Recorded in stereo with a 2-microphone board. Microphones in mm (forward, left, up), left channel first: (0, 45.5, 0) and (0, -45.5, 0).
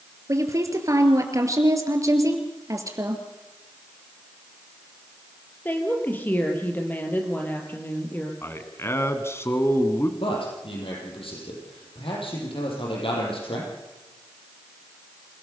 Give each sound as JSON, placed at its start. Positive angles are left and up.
{"t": 0.3, "sound": "a woman speaking", "side_deg": -35, "distance_m": 3.0}
{"t": 5.7, "sound": "a woman speaking", "side_deg": 20, "distance_m": 4.0}
{"t": 8.4, "sound": "a man speaking", "side_deg": 30, "distance_m": 1.6}
{"t": 10.2, "sound": "a man speaking", "side_deg": 75, "distance_m": 6.0}